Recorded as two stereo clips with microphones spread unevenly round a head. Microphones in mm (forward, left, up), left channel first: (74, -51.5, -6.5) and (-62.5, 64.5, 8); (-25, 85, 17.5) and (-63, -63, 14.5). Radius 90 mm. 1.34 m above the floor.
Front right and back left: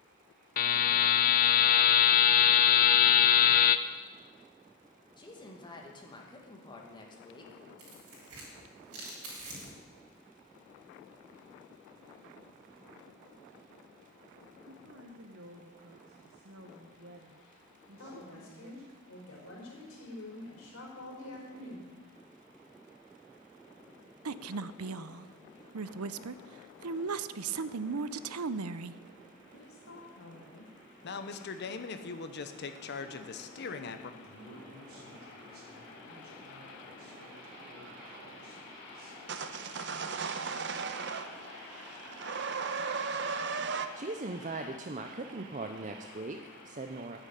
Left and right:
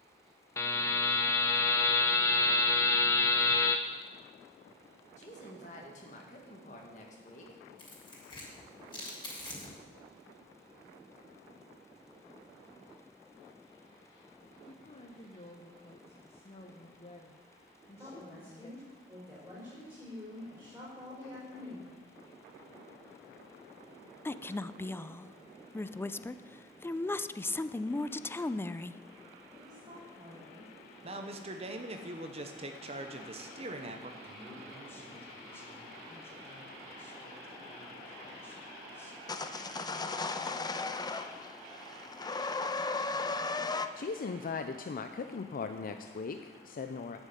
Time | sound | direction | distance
0.6 | a buzzer | straight ahead | 0.5 m
5.2 | a woman speaking | 25° left | 1.9 m
7.8 | tearing paper | 135° left | 4.5 m
14.7 | a woman speaking | 125° left | 1.1 m
18.0 | a woman speaking | 25° right | 4.5 m
24.2 | a woman speaking | 150° left | 0.5 m
29.5 | a woman speaking | 35° right | 1.5 m
31.0 | a man speaking | 55° right | 0.9 m
34.2 | a man speaking | 150° left | 3.5 m
39.3 | sawing | 140° left | 0.6 m
44.0 | a woman speaking | 90° left | 0.6 m